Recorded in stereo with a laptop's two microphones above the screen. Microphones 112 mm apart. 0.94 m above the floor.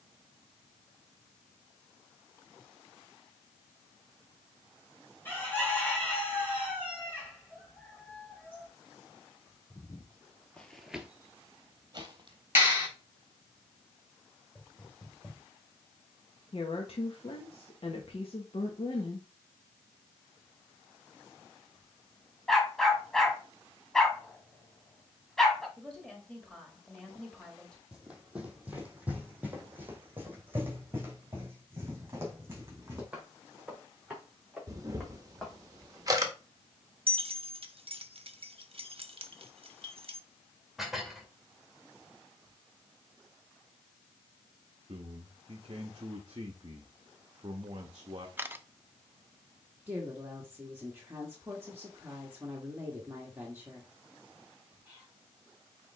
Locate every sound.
5.2 s a bird: 15° left (ahead or behind), 2.5 m
9.7 s footsteps: 25° left (ahead or behind), 2 m; by 12.4 s 40° right (ahead or behind), 1.8 m
12.6 s a clap: 20° right (ahead or behind), 4.5 m
14.6 s knocking: 10° left (ahead or behind), 4 m
16.5 s a woman speaking: 55° left (ahead or behind), 1.2 m
22.5 s a dog barking: 5° left (ahead or behind), 1.9 m
25.8 s a woman speaking: 5° left (ahead or behind), 1.9 m
27.9 s running footsteps: 5° right (ahead or behind), 2 m; by 33.0 s 20° right (ahead or behind), 4.5 m
33.1 s footsteps: 10° right (ahead or behind), 4.5 m; by 35.5 s 5° left (ahead or behind), 3.5 m
34.7 s a camera shutter: 30° right (ahead or behind), 1.4 m
37.1 s keys jangling: 55° right (ahead or behind), 0.8 m
40.8 s dishes clattering: centre (ahead or behind), 2 m
44.9 s a man speaking: 45° right (ahead or behind), 0.9 m
48.4 s a camera shutter: 20° right (ahead or behind), 0.6 m
49.9 s a woman speaking: 15° right (ahead or behind), 1.7 m
54.8 s whispering: 10° right (ahead or behind), 3.5 m